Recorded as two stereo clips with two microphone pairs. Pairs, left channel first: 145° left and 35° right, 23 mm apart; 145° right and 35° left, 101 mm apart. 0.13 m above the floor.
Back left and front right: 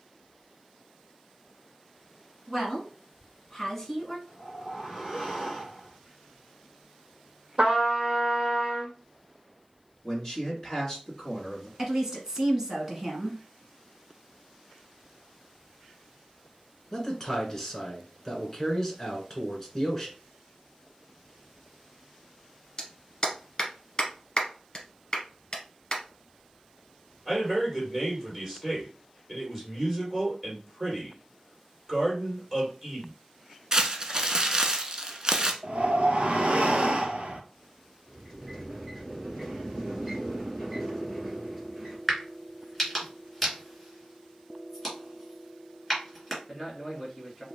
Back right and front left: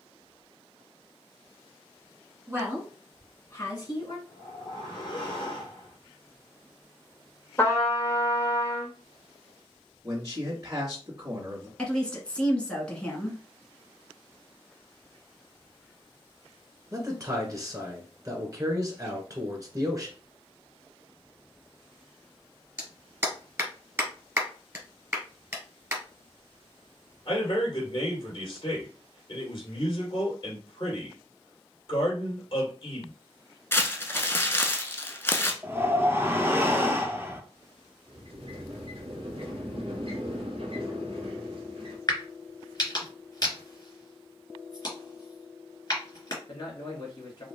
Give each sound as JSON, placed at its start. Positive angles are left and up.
{"t": 2.5, "sound": "a woman speaking", "azimuth_deg": 20, "distance_m": 1.6}
{"t": 4.3, "sound": "a whoosh", "azimuth_deg": -105, "distance_m": 2.5}
{"t": 7.6, "sound": "a trumpet", "azimuth_deg": -75, "distance_m": 1.5}
{"t": 10.0, "sound": "a man speaking", "azimuth_deg": 65, "distance_m": 2.0}
{"t": 11.8, "sound": "a woman speaking", "azimuth_deg": -70, "distance_m": 1.1}
{"t": 16.9, "sound": "a man speaking", "azimuth_deg": 75, "distance_m": 1.5}
{"t": 22.8, "sound": "a clap", "azimuth_deg": 90, "distance_m": 1.6}
{"t": 27.2, "sound": "a man speaking", "azimuth_deg": -105, "distance_m": 3.0}
{"t": 33.7, "sound": "crumpling", "azimuth_deg": -80, "distance_m": 0.7}
{"t": 35.6, "sound": "a whoosh", "azimuth_deg": -30, "distance_m": 0.8}
{"t": 38.1, "sound": "a sliding door", "azimuth_deg": 45, "distance_m": 1.4}
{"t": 42.1, "sound": "a crack", "azimuth_deg": -145, "distance_m": 2.0}
{"t": 46.5, "sound": "a man speaking", "azimuth_deg": -120, "distance_m": 2.0}